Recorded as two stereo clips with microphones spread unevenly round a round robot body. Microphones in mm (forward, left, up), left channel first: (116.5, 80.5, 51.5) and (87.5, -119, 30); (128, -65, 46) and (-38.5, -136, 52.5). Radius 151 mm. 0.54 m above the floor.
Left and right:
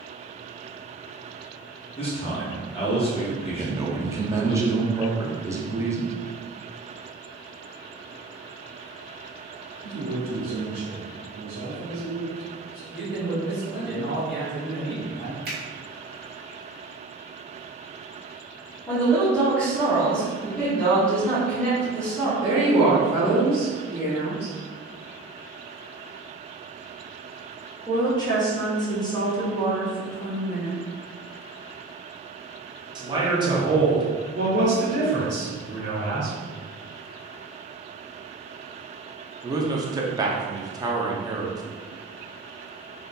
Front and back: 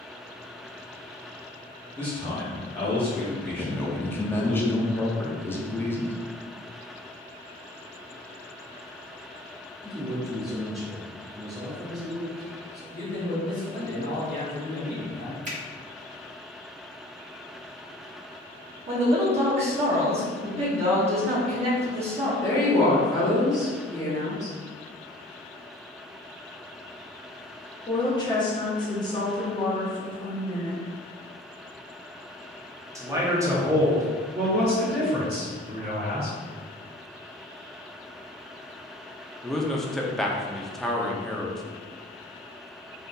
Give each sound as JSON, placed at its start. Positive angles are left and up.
{"t": 2.0, "sound": "a man speaking", "azimuth_deg": 85, "distance_m": 1.0}
{"t": 3.6, "sound": "a man speaking", "azimuth_deg": -45, "distance_m": 0.7}
{"t": 9.8, "sound": "a man speaking", "azimuth_deg": -115, "distance_m": 1.5}
{"t": 12.9, "sound": "a man speaking", "azimuth_deg": 55, "distance_m": 1.9}
{"t": 15.4, "sound": "a finger snap", "azimuth_deg": -115, "distance_m": 1.1}
{"t": 18.9, "sound": "a woman speaking", "azimuth_deg": 170, "distance_m": 0.8}
{"t": 22.4, "sound": "a woman speaking", "azimuth_deg": -40, "distance_m": 1.4}
{"t": 27.9, "sound": "a woman speaking", "azimuth_deg": 30, "distance_m": 1.3}
{"t": 33.0, "sound": "a man speaking", "azimuth_deg": -100, "distance_m": 0.9}
{"t": 34.3, "sound": "a man speaking", "azimuth_deg": -130, "distance_m": 1.5}
{"t": 39.4, "sound": "a man speaking", "azimuth_deg": -60, "distance_m": 0.7}